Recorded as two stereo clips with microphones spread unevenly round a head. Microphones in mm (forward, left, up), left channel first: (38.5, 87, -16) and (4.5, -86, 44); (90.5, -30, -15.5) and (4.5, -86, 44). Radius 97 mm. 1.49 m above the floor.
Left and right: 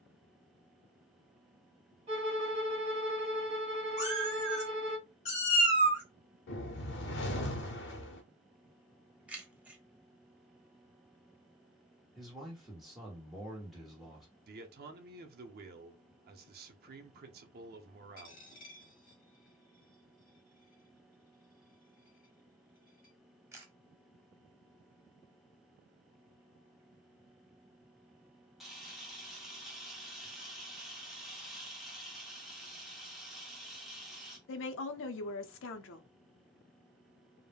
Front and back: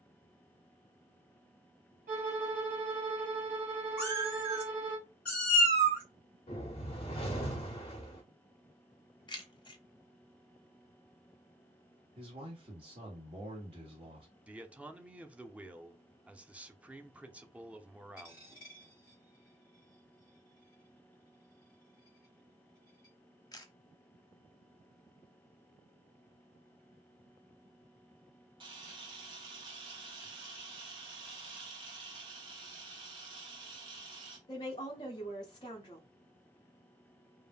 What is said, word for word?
His wife and son mourned his loss. The autonomy of the will as the supreme principle of morality. They may all know you are a scoundrel.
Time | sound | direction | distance
2.1 | a violin | 165° right | 0.8 m
4.0 | a cat meowing | 145° left | 1.4 m
6.5 | a whoosh | 70° left | 0.6 m
9.3 | keys jangling | 30° right | 0.6 m
12.2 | a man speaking | 175° left | 1.1 m
14.5 | a man speaking | 80° right | 0.6 m
18.2 | a dropped coin | 130° left | 1.2 m
23.5 | a camera shutter | 35° right | 0.7 m
28.6 | a camera shutter | straight behind | 0.6 m
34.5 | a woman speaking | 95° left | 0.5 m